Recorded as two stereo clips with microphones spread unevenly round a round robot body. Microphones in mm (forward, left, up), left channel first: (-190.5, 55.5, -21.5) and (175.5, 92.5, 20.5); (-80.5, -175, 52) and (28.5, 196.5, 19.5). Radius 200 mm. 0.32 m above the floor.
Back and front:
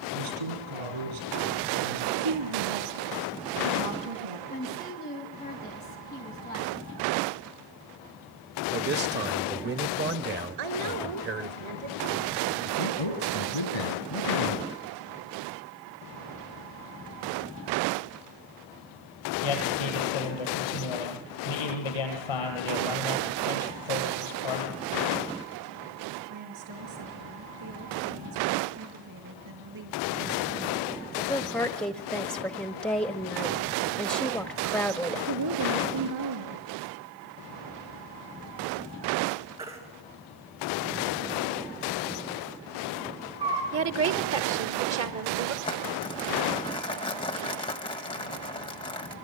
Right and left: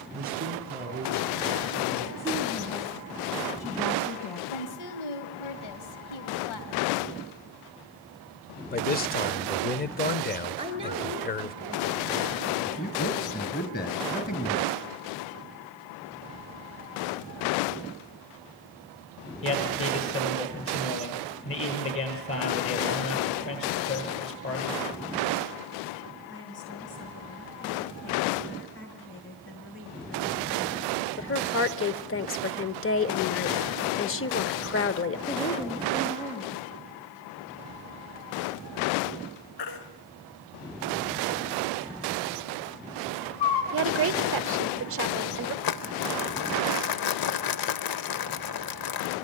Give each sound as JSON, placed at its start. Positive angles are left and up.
{"t": 0.1, "sound": "a man speaking", "azimuth_deg": 5, "distance_m": 7.0}
{"t": 2.2, "sound": "a woman speaking", "azimuth_deg": -20, "distance_m": 3.0}
{"t": 4.5, "sound": "a woman speaking", "azimuth_deg": -110, "distance_m": 2.5}
{"t": 8.7, "sound": "a man speaking", "azimuth_deg": -50, "distance_m": 1.0}
{"t": 10.6, "sound": "a woman speaking", "azimuth_deg": -5, "distance_m": 4.5}
{"t": 12.7, "sound": "a man speaking", "azimuth_deg": -175, "distance_m": 4.5}
{"t": 19.4, "sound": "a man speaking", "azimuth_deg": -165, "distance_m": 9.0}
{"t": 26.3, "sound": "a woman speaking", "azimuth_deg": -45, "distance_m": 6.5}
{"t": 31.2, "sound": "a woman speaking", "azimuth_deg": -105, "distance_m": 1.3}
{"t": 35.3, "sound": "a woman speaking", "azimuth_deg": -35, "distance_m": 4.5}
{"t": 39.6, "sound": "a baby crying", "azimuth_deg": -75, "distance_m": 3.0}
{"t": 43.7, "sound": "a woman speaking", "azimuth_deg": 50, "distance_m": 1.0}
{"t": 45.6, "sound": "crumpling", "azimuth_deg": -105, "distance_m": 1.1}